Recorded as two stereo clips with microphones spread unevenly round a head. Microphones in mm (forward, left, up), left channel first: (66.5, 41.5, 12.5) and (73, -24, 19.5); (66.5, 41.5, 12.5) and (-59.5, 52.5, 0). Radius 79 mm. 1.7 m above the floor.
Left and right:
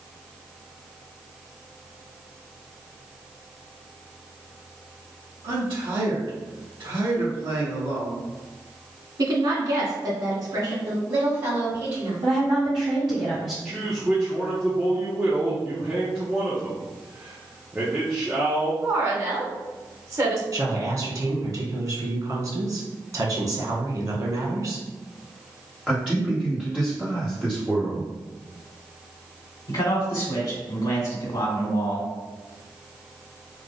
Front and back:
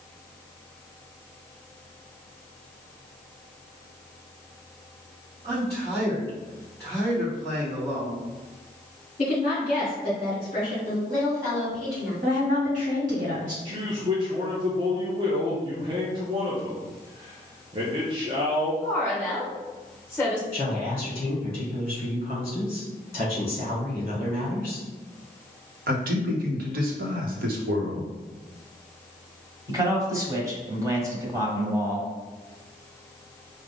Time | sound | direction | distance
5.4 | a man speaking | 95° right | 1.7 m
9.2 | a woman speaking | 65° right | 1.8 m
10.8 | a woman speaking | 105° right | 1.9 m
12.2 | a woman speaking | 140° right | 1.3 m
13.7 | a man speaking | 140° right | 0.6 m
18.8 | a woman speaking | 70° right | 0.9 m
20.5 | a woman speaking | 60° right | 1.4 m
25.9 | a man speaking | 165° right | 0.8 m
29.7 | a man speaking | 110° left | 1.1 m